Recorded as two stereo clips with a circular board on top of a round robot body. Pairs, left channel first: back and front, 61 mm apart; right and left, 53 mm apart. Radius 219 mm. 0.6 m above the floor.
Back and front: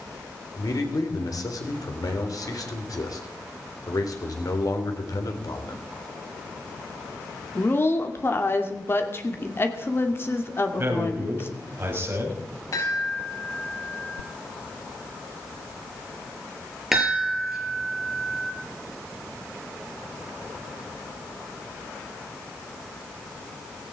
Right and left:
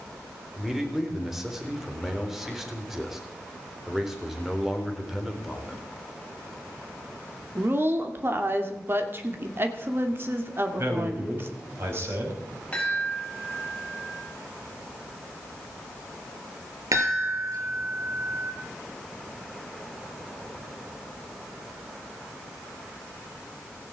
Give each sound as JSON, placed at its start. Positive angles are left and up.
{"t": 0.6, "sound": "a man speaking", "azimuth_deg": 175, "distance_m": 3.5}
{"t": 7.5, "sound": "a woman speaking", "azimuth_deg": 130, "distance_m": 2.5}
{"t": 10.8, "sound": "a man speaking", "azimuth_deg": 50, "distance_m": 6.0}
{"t": 12.7, "sound": "a chime", "azimuth_deg": -160, "distance_m": 6.5}
{"t": 16.9, "sound": "a chime", "azimuth_deg": 85, "distance_m": 6.0}